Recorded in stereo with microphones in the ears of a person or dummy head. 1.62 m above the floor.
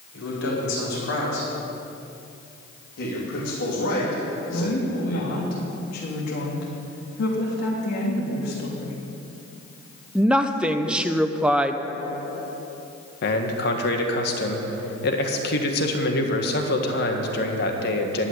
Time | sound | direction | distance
0.1 | a man speaking | 75° left (ahead or behind) | 4.5 m
3.0 | a man speaking | 80° left | 2.5 m
4.5 | a woman speaking | 70° left (ahead or behind) | 3 m
10.2 | a woman speaking | 5° right (ahead or behind) | 0.7 m
13.2 | a man speaking | 65° left (ahead or behind) | 1.5 m